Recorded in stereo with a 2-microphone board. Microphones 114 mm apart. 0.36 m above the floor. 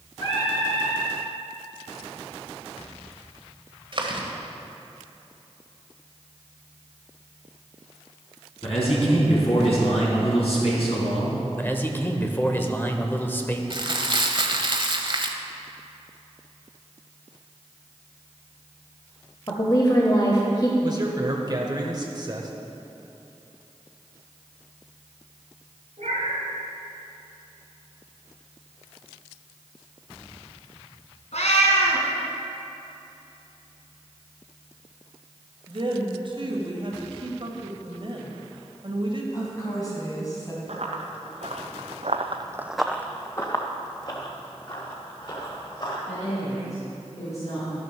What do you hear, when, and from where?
0.2 s singing: 45° left (ahead or behind), 3.5 m
3.9 s chewing: 50° right (ahead or behind), 1.6 m
8.6 s a man speaking: 60° left (ahead or behind), 4 m
11.6 s a man speaking: 15° left (ahead or behind), 1.0 m
13.7 s crumpling: 45° right (ahead or behind), 0.9 m
19.5 s a woman speaking: 35° left (ahead or behind), 1.2 m
20.8 s a man speaking: 35° right (ahead or behind), 1.1 m
26.0 s a cat meowing: 80° right, 3 m
31.3 s a cat meowing: 75° left (ahead or behind), 2.0 m
35.7 s a woman speaking: 50° right (ahead or behind), 1.9 m
39.3 s a woman speaking: 35° left (ahead or behind), 2.5 m
40.7 s running footsteps: 60° right (ahead or behind), 2.5 m; by 46.0 s 45° left (ahead or behind), 5 m
46.1 s a woman speaking: 75° left (ahead or behind), 4 m